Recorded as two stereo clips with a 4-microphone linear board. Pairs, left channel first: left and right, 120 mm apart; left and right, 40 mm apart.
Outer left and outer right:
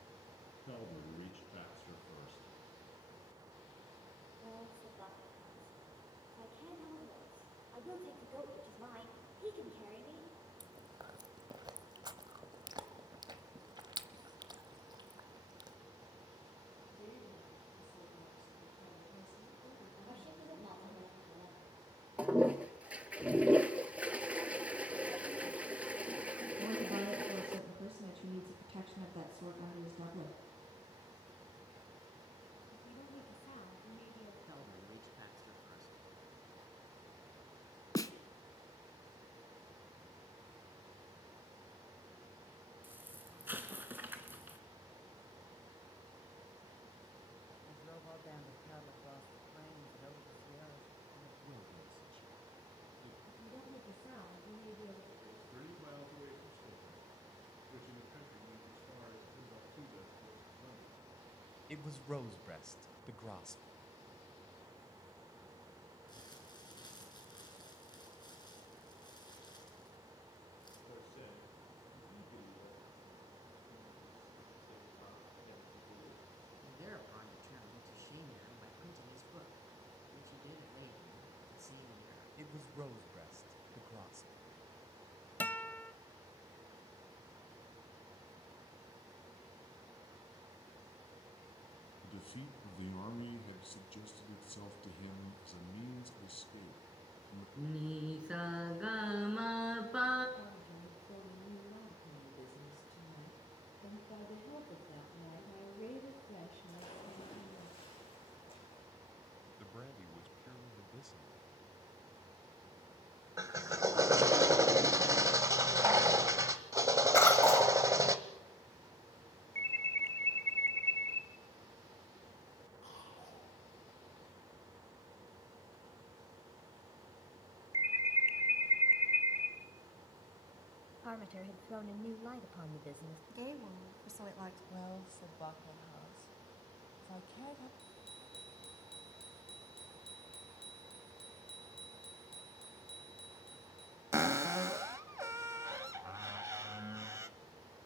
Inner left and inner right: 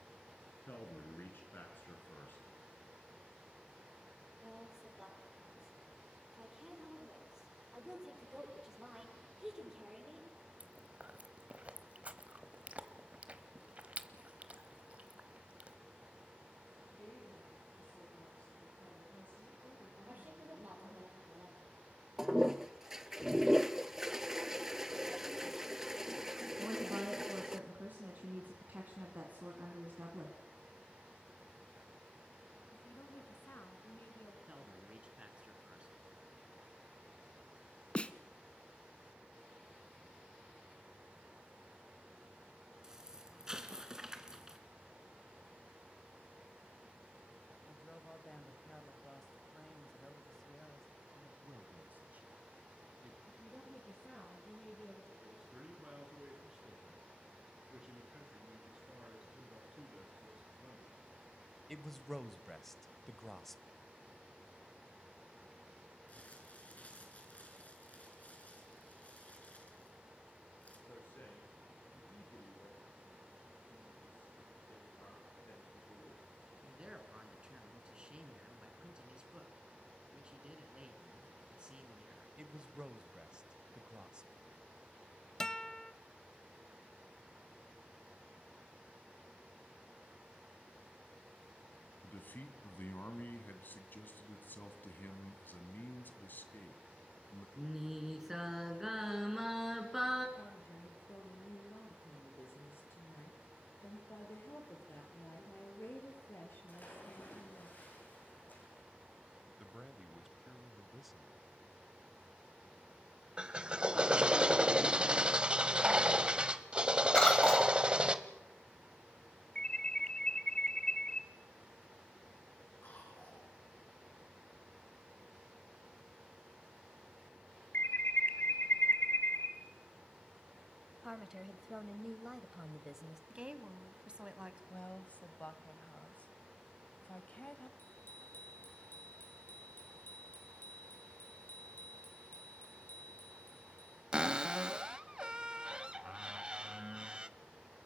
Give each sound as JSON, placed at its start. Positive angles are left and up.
{"t": 0.7, "sound": "a man speaking", "side_deg": 60, "distance_m": 3.0}
{"t": 4.4, "sound": "a woman speaking", "side_deg": -15, "distance_m": 8.5}
{"t": 10.6, "sound": "chewing", "side_deg": -35, "distance_m": 1.2}
{"t": 16.9, "sound": "a woman speaking", "side_deg": 35, "distance_m": 7.0}
{"t": 20.1, "sound": "a woman speaking", "side_deg": -45, "distance_m": 9.0}
{"t": 22.2, "sound": "a toilet flushing", "side_deg": -10, "distance_m": 0.8}
{"t": 26.6, "sound": "a woman speaking", "side_deg": -50, "distance_m": 3.0}
{"t": 32.7, "sound": "a woman speaking", "side_deg": 65, "distance_m": 3.5}
{"t": 34.5, "sound": "a man speaking", "side_deg": -30, "distance_m": 2.5}
{"t": 38.0, "sound": "a snare drum", "side_deg": 30, "distance_m": 1.0}
{"t": 42.8, "sound": "an explosion", "side_deg": -15, "distance_m": 2.0}
{"t": 47.6, "sound": "a woman speaking", "side_deg": 10, "distance_m": 1.6}
{"t": 51.4, "sound": "a man speaking", "side_deg": -45, "distance_m": 1.6}
{"t": 53.3, "sound": "a woman speaking", "side_deg": 20, "distance_m": 5.5}
{"t": 55.2, "sound": "a man speaking", "side_deg": -20, "distance_m": 4.5}
{"t": 61.7, "sound": "a man speaking", "side_deg": 5, "distance_m": 1.0}
{"t": 66.1, "sound": "crumpling", "side_deg": 35, "distance_m": 4.0}
{"t": 70.9, "sound": "a man speaking", "side_deg": 60, "distance_m": 5.5}
{"t": 76.6, "sound": "a man speaking", "side_deg": -25, "distance_m": 3.5}
{"t": 82.4, "sound": "a man speaking", "side_deg": -25, "distance_m": 0.9}
{"t": 85.4, "sound": "a guitar", "side_deg": 15, "distance_m": 0.8}
{"t": 92.0, "sound": "a man speaking", "side_deg": 50, "distance_m": 2.0}
{"t": 97.6, "sound": "singing", "side_deg": -10, "distance_m": 3.5}
{"t": 100.4, "sound": "a woman speaking", "side_deg": 70, "distance_m": 6.0}
{"t": 106.7, "sound": "a splash", "side_deg": 50, "distance_m": 8.0}
{"t": 109.6, "sound": "a man speaking", "side_deg": -5, "distance_m": 1.0}
{"t": 113.4, "sound": "a drill", "side_deg": -25, "distance_m": 1.3}
{"t": 117.2, "sound": "a cough", "side_deg": 20, "distance_m": 1.1}
{"t": 119.5, "sound": "an alarm", "side_deg": 20, "distance_m": 0.8}
{"t": 122.8, "sound": "a cough", "side_deg": 65, "distance_m": 4.5}
{"t": 127.7, "sound": "an alarm", "side_deg": 60, "distance_m": 1.2}
{"t": 131.0, "sound": "a woman speaking", "side_deg": -10, "distance_m": 1.2}
{"t": 133.3, "sound": "a woman speaking", "side_deg": -25, "distance_m": 1.3}
{"t": 134.7, "sound": "a woman speaking", "side_deg": 35, "distance_m": 1.2}
{"t": 137.8, "sound": "a bicycle bell", "side_deg": 50, "distance_m": 6.0}
{"t": 144.1, "sound": "a cupboard door", "side_deg": -25, "distance_m": 0.7}